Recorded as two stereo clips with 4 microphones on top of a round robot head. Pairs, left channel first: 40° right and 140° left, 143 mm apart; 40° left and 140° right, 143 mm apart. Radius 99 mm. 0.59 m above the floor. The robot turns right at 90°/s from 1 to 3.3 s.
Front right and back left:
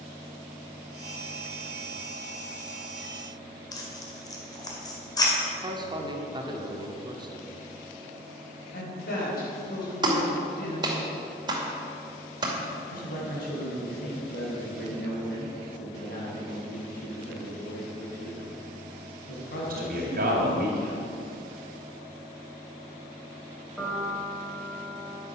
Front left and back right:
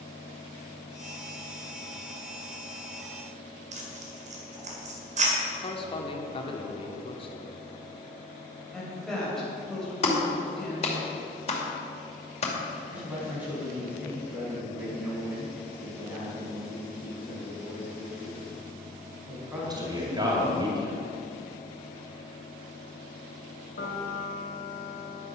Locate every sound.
3.7 s tearing paper: 105° right, 2 m
5.6 s a man speaking: 85° left, 1.7 m
8.7 s a woman speaking: 50° right, 4 m
10.0 s a clap: 80° left, 2.5 m
12.9 s a man speaking: 60° right, 4.5 m
19.5 s a man speaking: 155° left, 2 m
23.8 s a piano: 50° left, 2.5 m